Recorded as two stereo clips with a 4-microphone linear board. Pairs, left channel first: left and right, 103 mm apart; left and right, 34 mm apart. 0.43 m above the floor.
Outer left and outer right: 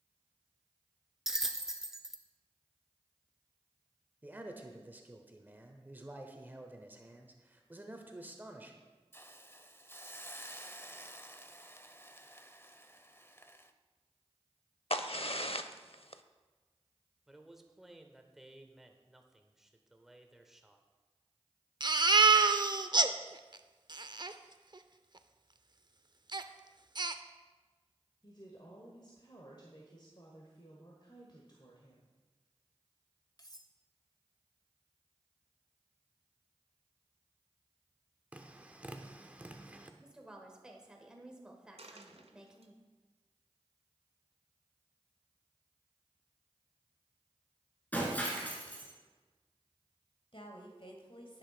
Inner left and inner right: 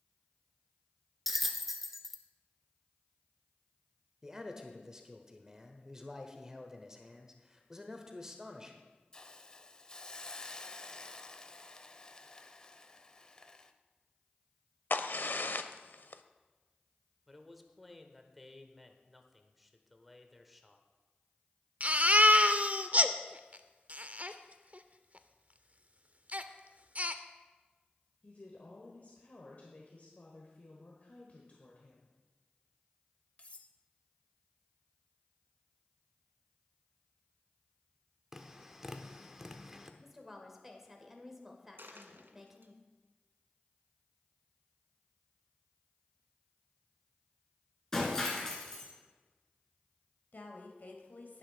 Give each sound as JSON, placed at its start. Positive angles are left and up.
{"t": 1.3, "sound": "a bell", "side_deg": -5, "distance_m": 0.9}
{"t": 4.2, "sound": "a man speaking", "side_deg": -20, "distance_m": 1.2}
{"t": 9.1, "sound": "a hiss", "side_deg": 25, "distance_m": 0.6}
{"t": 14.9, "sound": "a crack", "side_deg": 65, "distance_m": 0.5}
{"t": 17.3, "sound": "a man speaking", "side_deg": -5, "distance_m": 1.1}
{"t": 21.8, "sound": "a baby crying", "side_deg": -40, "distance_m": 0.5}
{"t": 28.2, "sound": "a woman speaking", "side_deg": 45, "distance_m": 1.6}
{"t": 33.4, "sound": "cutlery clinking", "side_deg": 40, "distance_m": 0.8}
{"t": 38.3, "sound": "tapping", "side_deg": -10, "distance_m": 0.8}
{"t": 40.0, "sound": "a woman speaking", "side_deg": -5, "distance_m": 1.7}
{"t": 41.8, "sound": "a dropped coin", "side_deg": -80, "distance_m": 1.1}
{"t": 47.9, "sound": "breaking glass", "side_deg": 15, "distance_m": 2.5}
{"t": 50.3, "sound": "a woman speaking", "side_deg": 55, "distance_m": 2.0}